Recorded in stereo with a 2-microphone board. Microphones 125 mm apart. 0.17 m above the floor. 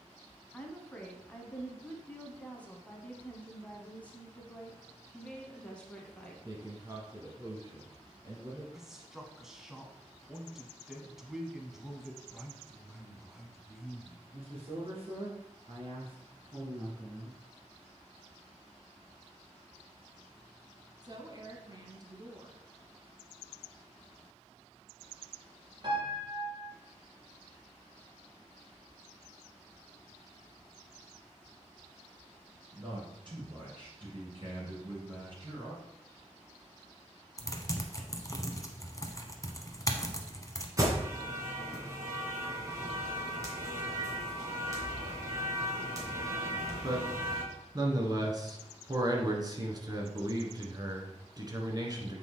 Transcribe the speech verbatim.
I'm afraid I've been a good deal dazzled by the attention Bradley received of late. He made a desperate fight. Taking half of the potion, and when it struck a sharp, pointed dead twig and drove it right through my right wing. Mister Silversword? I asked, holding up him. So Eric ran to the door. Not too much to be candid with, Master. Huh? But nonetheless, poor Edward seems to have believed in her determination to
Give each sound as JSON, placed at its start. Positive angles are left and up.
{"t": 0.5, "sound": "a woman speaking", "side_deg": 10, "distance_m": 1.1}
{"t": 5.1, "sound": "a woman speaking", "side_deg": 10, "distance_m": 1.5}
{"t": 6.5, "sound": "a man speaking", "side_deg": -30, "distance_m": 1.3}
{"t": 8.7, "sound": "a man speaking", "side_deg": -5, "distance_m": 1.1}
{"t": 14.3, "sound": "a man speaking", "side_deg": -50, "distance_m": 2.0}
{"t": 21.0, "sound": "a woman speaking", "side_deg": -35, "distance_m": 1.1}
{"t": 25.8, "sound": "a piano", "side_deg": -35, "distance_m": 2.5}
{"t": 32.7, "sound": "a man speaking", "side_deg": -40, "distance_m": 3.0}
{"t": 37.4, "sound": "typing on a keyboard", "side_deg": 30, "distance_m": 0.8}
{"t": 40.8, "sound": "an alarm", "side_deg": -30, "distance_m": 2.0}
{"t": 46.8, "sound": "a man speaking", "side_deg": -30, "distance_m": 1.5}